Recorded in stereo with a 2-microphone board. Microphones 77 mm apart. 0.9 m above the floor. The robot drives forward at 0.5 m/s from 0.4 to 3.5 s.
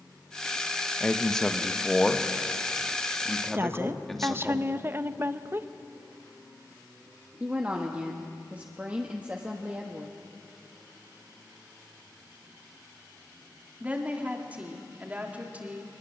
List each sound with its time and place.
1.0 s a man speaking: 5° left (ahead or behind), 0.8 m
3.5 s a woman speaking: 30° right (ahead or behind), 0.8 m
7.4 s a woman speaking: 20° right (ahead or behind), 1.3 m
13.8 s a woman speaking: 20° right (ahead or behind), 2.5 m